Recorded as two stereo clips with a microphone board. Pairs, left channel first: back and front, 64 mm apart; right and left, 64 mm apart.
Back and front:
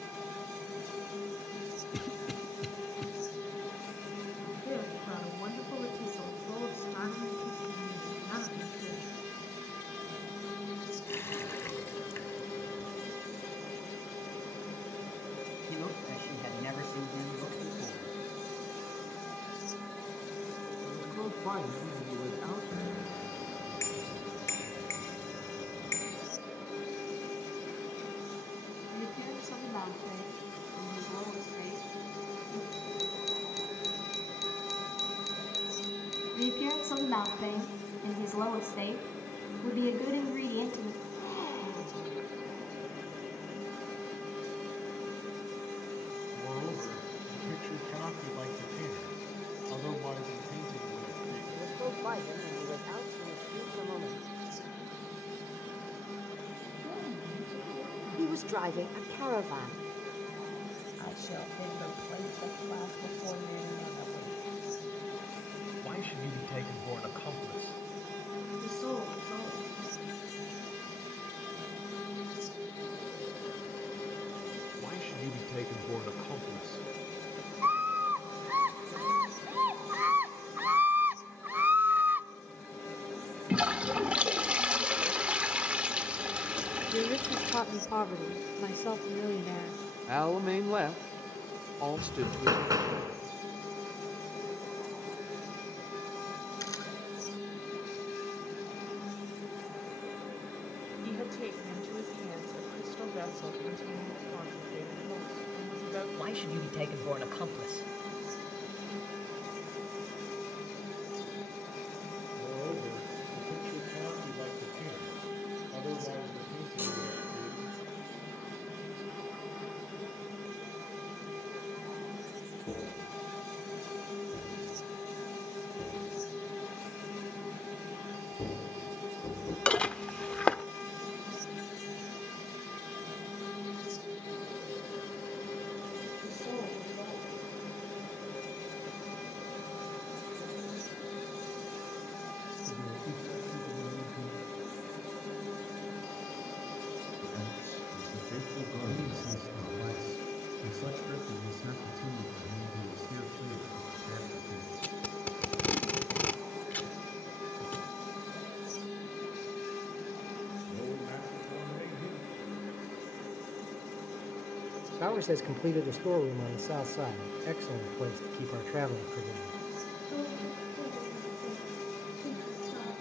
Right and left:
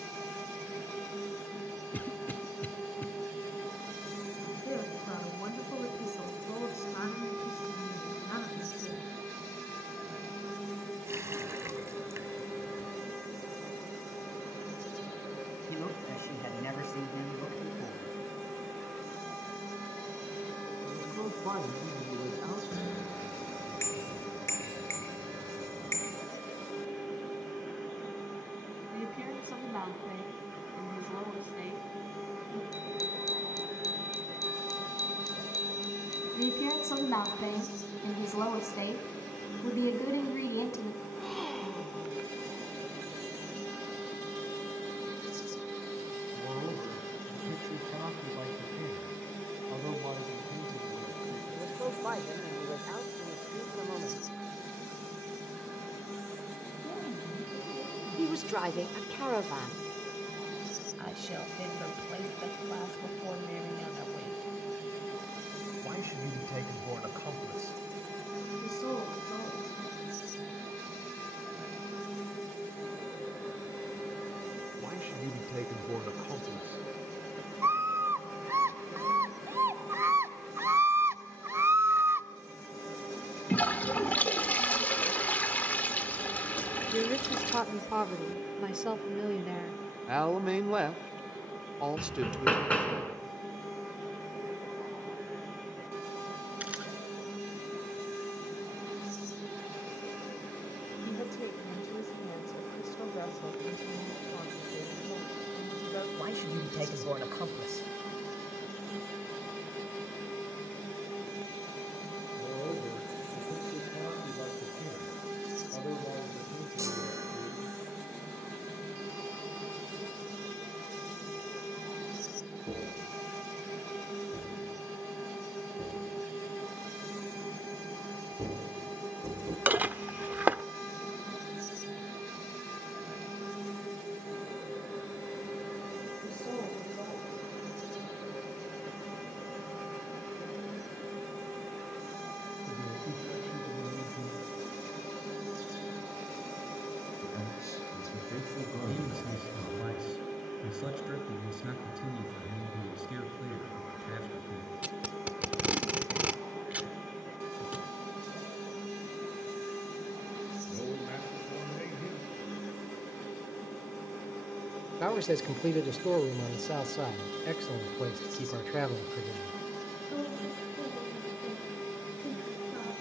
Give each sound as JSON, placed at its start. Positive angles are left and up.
{"t": 1.9, "sound": "a cough", "azimuth_deg": -90, "distance_m": 1.0}
{"t": 4.4, "sound": "a woman speaking", "azimuth_deg": -130, "distance_m": 3.5}
{"t": 11.1, "sound": "a running tap", "azimuth_deg": 130, "distance_m": 2.0}
{"t": 15.7, "sound": "a man speaking", "azimuth_deg": -135, "distance_m": 3.0}
{"t": 20.8, "sound": "a man speaking", "azimuth_deg": 85, "distance_m": 5.0}
{"t": 22.7, "sound": "a bicycle bell", "azimuth_deg": -135, "distance_m": 5.5}
{"t": 28.9, "sound": "a woman speaking", "azimuth_deg": 155, "distance_m": 4.0}
{"t": 32.7, "sound": "a bicycle bell", "azimuth_deg": -90, "distance_m": 6.0}
{"t": 36.4, "sound": "a woman speaking", "azimuth_deg": -130, "distance_m": 4.5}
{"t": 41.0, "sound": "a gasp", "azimuth_deg": -175, "distance_m": 1.2}
{"t": 46.4, "sound": "a man speaking", "azimuth_deg": 100, "distance_m": 4.0}
{"t": 51.5, "sound": "a man speaking", "azimuth_deg": 25, "distance_m": 1.1}
{"t": 56.8, "sound": "a woman speaking", "azimuth_deg": -50, "distance_m": 8.0}
{"t": 58.2, "sound": "a woman speaking", "azimuth_deg": 15, "distance_m": 1.1}
{"t": 61.0, "sound": "a woman speaking", "azimuth_deg": 175, "distance_m": 2.5}
{"t": 65.8, "sound": "a man speaking", "azimuth_deg": 120, "distance_m": 2.0}
{"t": 68.6, "sound": "a woman speaking", "azimuth_deg": -95, "distance_m": 6.5}
{"t": 74.8, "sound": "a man speaking", "azimuth_deg": 110, "distance_m": 0.8}
{"t": 77.6, "sound": "a scream", "azimuth_deg": 55, "distance_m": 1.5}
{"t": 83.5, "sound": "a toilet flushing", "azimuth_deg": -55, "distance_m": 1.5}
{"t": 86.9, "sound": "a woman speaking", "azimuth_deg": 155, "distance_m": 0.9}
{"t": 90.1, "sound": "a woman speaking", "azimuth_deg": 40, "distance_m": 0.8}
{"t": 92.0, "sound": "hammering", "azimuth_deg": -20, "distance_m": 4.5}
{"t": 96.6, "sound": "a camera shutter", "azimuth_deg": 155, "distance_m": 3.0}
{"t": 101.0, "sound": "a woman speaking", "azimuth_deg": -90, "distance_m": 1.8}
{"t": 106.2, "sound": "a man speaking", "azimuth_deg": 70, "distance_m": 2.0}
{"t": 112.4, "sound": "a man speaking", "azimuth_deg": -90, "distance_m": 7.5}
{"t": 116.8, "sound": "a chime", "azimuth_deg": 55, "distance_m": 3.0}
{"t": 122.7, "sound": "tapping", "azimuth_deg": 130, "distance_m": 4.0}
{"t": 129.7, "sound": "dishes clattering", "azimuth_deg": 120, "distance_m": 0.6}
{"t": 136.2, "sound": "a woman speaking", "azimuth_deg": -160, "distance_m": 7.5}
{"t": 142.7, "sound": "a man speaking", "azimuth_deg": -170, "distance_m": 6.0}
{"t": 147.2, "sound": "a man speaking", "azimuth_deg": -125, "distance_m": 7.5}
{"t": 148.9, "sound": "a man speaking", "azimuth_deg": 10, "distance_m": 6.0}
{"t": 154.8, "sound": "tape being pulled", "azimuth_deg": 140, "distance_m": 1.2}
{"t": 160.7, "sound": "a man speaking", "azimuth_deg": -150, "distance_m": 6.5}
{"t": 165.0, "sound": "a man speaking", "azimuth_deg": -10, "distance_m": 1.2}
{"t": 170.1, "sound": "a woman speaking", "azimuth_deg": -165, "distance_m": 6.0}